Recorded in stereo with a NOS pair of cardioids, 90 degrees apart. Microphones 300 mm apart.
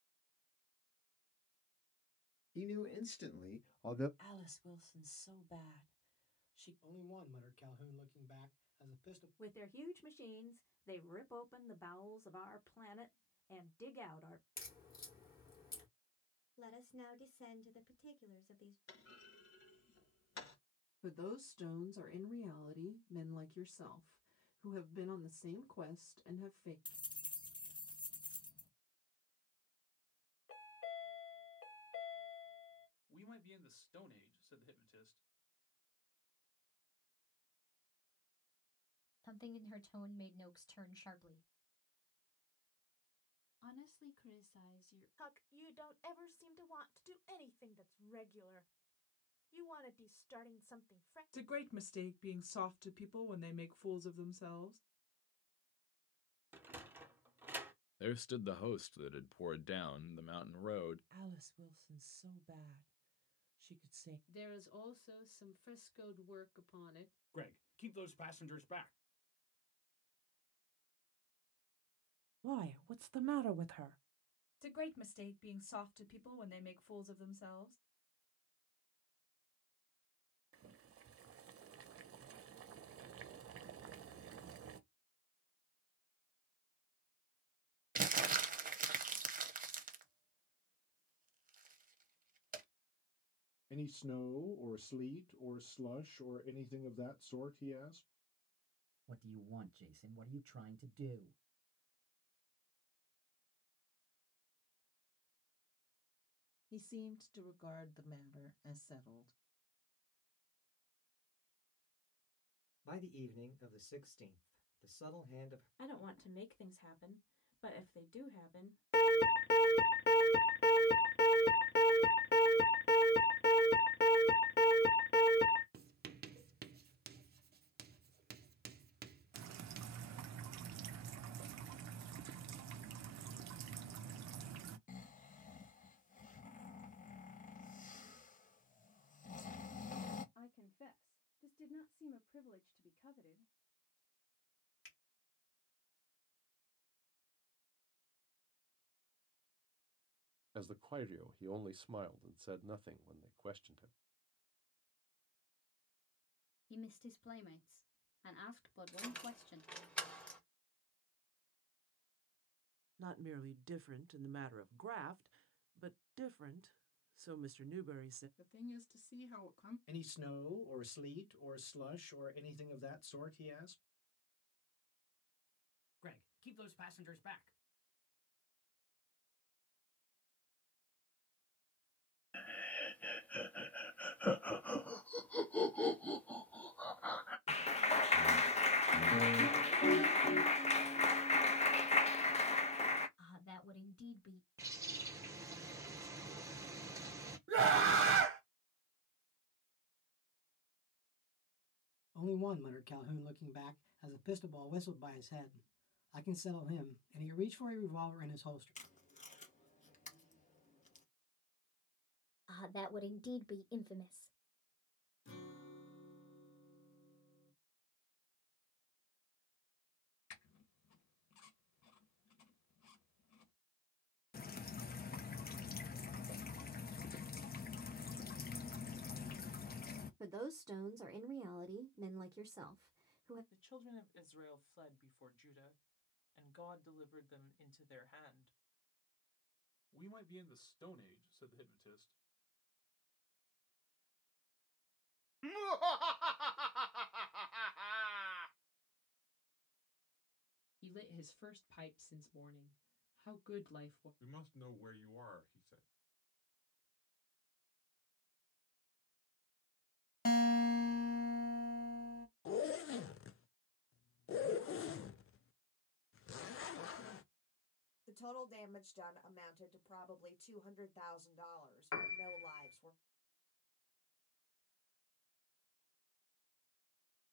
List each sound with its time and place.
2.5 s a man speaking: 45° left, 2.5 m; by 4.1 s 5° right, 0.6 m
4.2 s a woman speaking: 20° left, 2.5 m
6.8 s a man speaking: 25° left, 2.5 m
9.4 s a woman speaking: 10° left, 1.1 m
14.6 s a crack: 30° left, 2.5 m
16.6 s a woman speaking: 45° left, 1.9 m
18.9 s a clunk: 55° left, 2.5 m
21.0 s a woman speaking: 55° left, 1.6 m
26.9 s keys jangling: 15° left, 1.1 m
30.5 s a chime: 45° left, 1.7 m
33.1 s a man speaking: 45° left, 2.5 m
39.2 s a woman speaking: 15° left, 2 m
43.6 s a woman speaking: 50° left, 3 m
45.2 s a woman speaking: 10° left, 1.4 m
51.3 s a woman speaking: 55° left, 1.6 m
56.5 s a sliding door: 5° right, 0.8 m
58.0 s a man speaking: 50° left, 0.5 m
61.1 s a woman speaking: 35° right, 0.9 m
64.3 s a woman speaking: 55° left, 1.6 m
67.3 s a man speaking: 25° left, 1.1 m
72.4 s a woman speaking: 70° right, 0.6 m
74.6 s a woman speaking: 45° left, 2.5 m
80.5 s boiling: 50° right, 0.8 m
88.0 s crumpling: 30° right, 1.0 m
93.7 s a man speaking: 20° left, 0.9 m
99.1 s a man speaking: 45° right, 0.9 m
106.7 s a woman speaking: 15° left, 1.0 m
112.8 s a man speaking: 50° left, 1.8 m
115.8 s a woman speaking: 40° left, 2 m
118.9 s an alarm: 35° left, 1.6 m
125.7 s writing: 35° right, 0.6 m
129.3 s dripping: 65° right, 0.6 m
134.9 s snoring: 30° left, 0.6 m
140.3 s a woman speaking: 25° left, 1.7 m
144.8 s a finger snap: 45° left, 2.5 m
150.6 s a man speaking: 20° right, 0.6 m
156.7 s a woman speaking: 40° left, 1.6 m
158.9 s keys jangling: 5° left, 1.2 m
163.0 s a woman speaking: 45° right, 0.7 m
168.4 s a woman speaking: 40° left, 1.7 m
169.9 s a man speaking: 60° left, 1.6 m
176.0 s a man speaking: 65° left, 1.7 m
182.3 s laughter: 5° left, 0.7 m
187.5 s a clap: 25° left, 0.9 m
193.2 s a woman speaking: 50° left, 3 m
194.6 s a bird: 10° right, 1.0 m
197.5 s a scream: 40° right, 0.9 m
202.2 s a man speaking: 65° left, 1.7 m
208.8 s tape being pulled: 25° left, 1.3 m
212.5 s a woman speaking: 15° left, 1.6 m
215.2 s a guitar: 45° left, 1.7 m
220.3 s a squeak: 70° left, 1.3 m
224.3 s dripping: 30° left, 0.8 m
230.2 s a woman speaking: 10° right, 0.9 m
233.5 s a woman speaking: 40° left, 2 m
239.9 s a man speaking: 15° left, 1.8 m
245.4 s laughter: straight ahead, 0.5 m
250.8 s a woman speaking: 40° left, 1.5 m
254.2 s a man speaking: 55° left, 2.5 m
260.2 s a guitar: 30° left, 1.3 m
262.4 s a zipper: 50° left, 0.6 m
268.1 s a woman speaking: 20° left, 2 m
271.9 s a piano: 55° left, 1.3 m